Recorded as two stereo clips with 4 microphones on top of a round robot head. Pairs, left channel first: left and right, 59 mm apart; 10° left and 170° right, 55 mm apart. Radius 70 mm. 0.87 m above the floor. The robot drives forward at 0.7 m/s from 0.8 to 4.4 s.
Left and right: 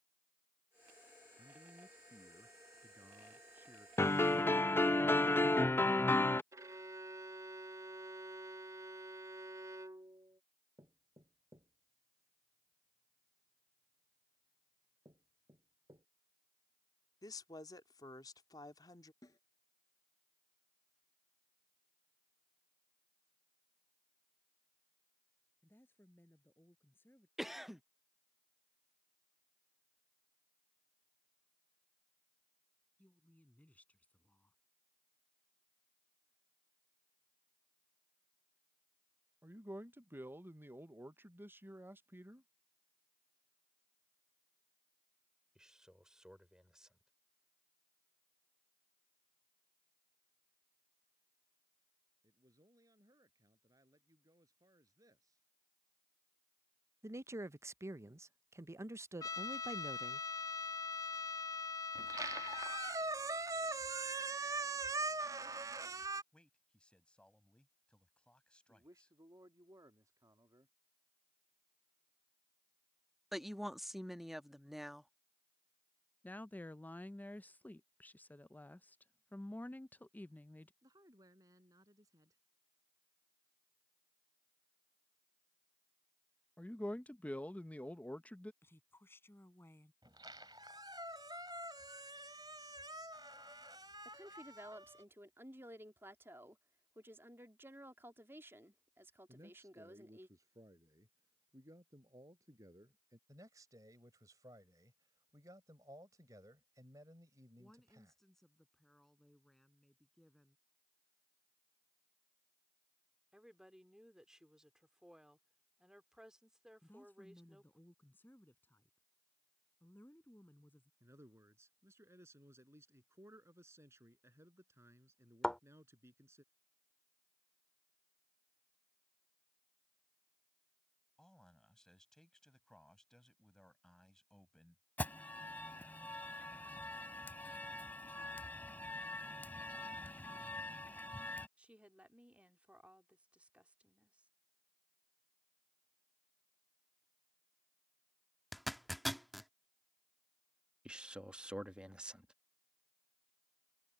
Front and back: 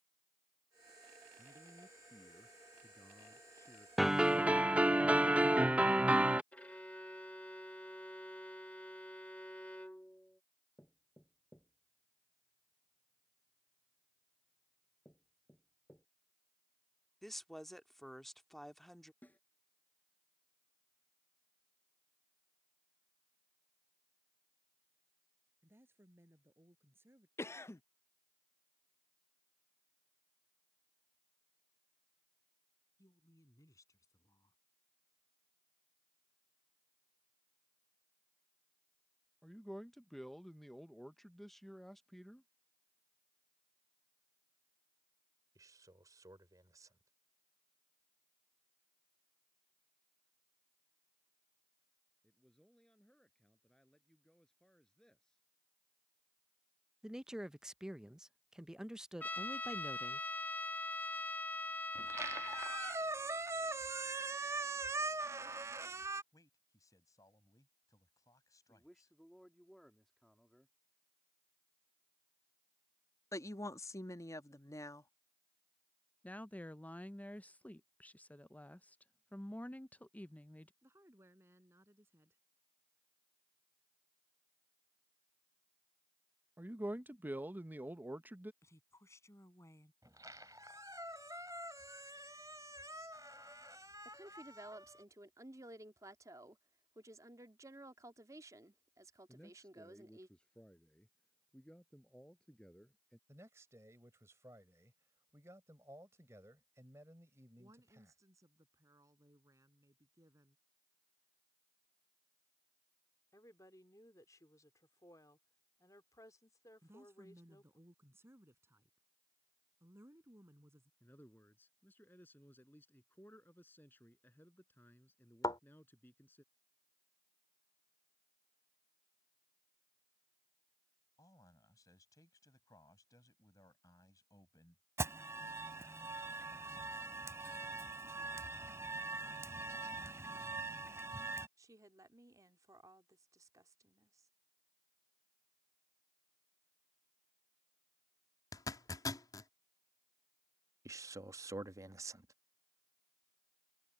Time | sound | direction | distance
1.4 | a man speaking | 30° right | ?
4.0 | a piano | 105° left | ?
6.5 | a violin | 60° right | ?
10.8 | knocking | 55° right | ?
17.2 | a woman speaking | 95° left | ?
19.2 | a snare drum | 70° left | ?
25.6 | a woman speaking | 150° left | ?
27.4 | a cough | 5° right | ?
33.0 | a woman speaking | 25° left | ?
39.4 | a man speaking | 70° right | ?
45.5 | a man speaking | 170° right | ?
52.2 | a man speaking | 70° right | ?
57.0 | a man speaking | 95° right | ?
59.2 | a trumpet | 70° left | ?
62.0 | a squeak | 125° right | ?
66.3 | a man speaking | 15° left | ?
68.7 | a man speaking | 70° right | ?
73.3 | a woman speaking | 5° right | ?
76.2 | a woman speaking | 50° left | ?
80.8 | a woman speaking | 120° right | ?
86.6 | a man speaking | 150° left | ?
88.6 | a woman speaking | 40° left | ?
90.0 | a squeak | 125° right | ?
94.0 | a woman speaking | 145° right | ?
99.3 | a man speaking | 65° right | ?
103.3 | a man speaking | 125° right | ?
107.6 | a woman speaking | 175° left | ?
113.3 | a woman speaking | 10° right | ?
116.8 | a woman speaking | 150° left | ?
121.0 | a man speaking | 45° right | ?
125.4 | a thud | 10° left | ?
131.2 | a man speaking | 10° left | ?
135.0 | an alarm | 155° left | ?
141.6 | a woman speaking | 160° right | ?
148.5 | a zipper | straight ahead | ?
150.8 | a man speaking | 165° right | ?